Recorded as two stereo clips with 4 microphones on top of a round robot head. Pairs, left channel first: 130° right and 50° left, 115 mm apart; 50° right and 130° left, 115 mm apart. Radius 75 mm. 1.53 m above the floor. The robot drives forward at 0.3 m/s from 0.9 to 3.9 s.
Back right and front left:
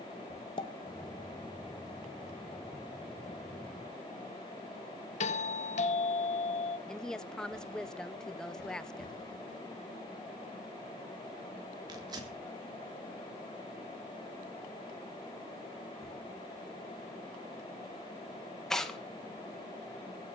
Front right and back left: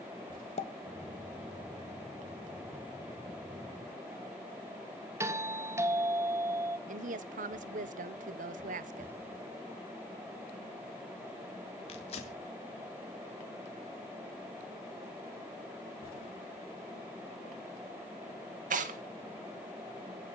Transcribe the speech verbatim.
And he has promised wisdom to those who ask him.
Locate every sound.
0.6 s a pop: 80° right, 1.3 m
5.2 s a doorbell: 160° right, 1.4 m
6.9 s a woman speaking: 145° left, 0.8 m
11.9 s tearing paper: 10° right, 3 m
18.7 s tearing paper: 140° left, 1.7 m